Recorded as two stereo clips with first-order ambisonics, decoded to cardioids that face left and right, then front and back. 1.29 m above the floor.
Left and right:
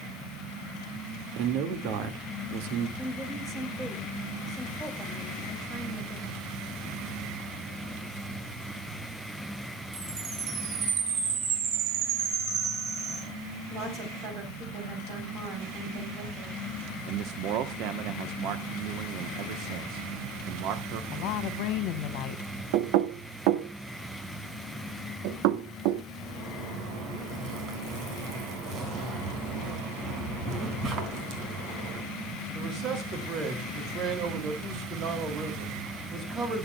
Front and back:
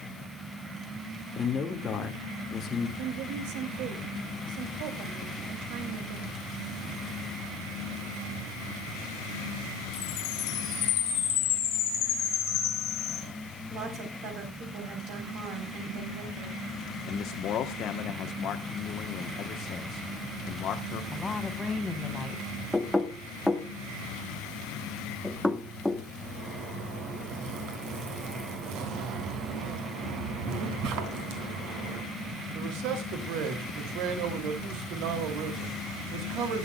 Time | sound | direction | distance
1.4 | a man speaking | 70° right | 1.9 m
3.0 | a woman speaking | 165° right | 2.5 m
9.9 | a chime | 45° right | 7.5 m
13.7 | a woman speaking | 140° right | 4 m
17.1 | a man speaking | 55° right | 1.0 m
21.1 | a woman speaking | 80° left | 1.5 m
22.7 | knocking | 90° right | 0.9 m
26.2 | a zipper | 145° right | 3 m
32.5 | a man speaking | 150° right | 2.5 m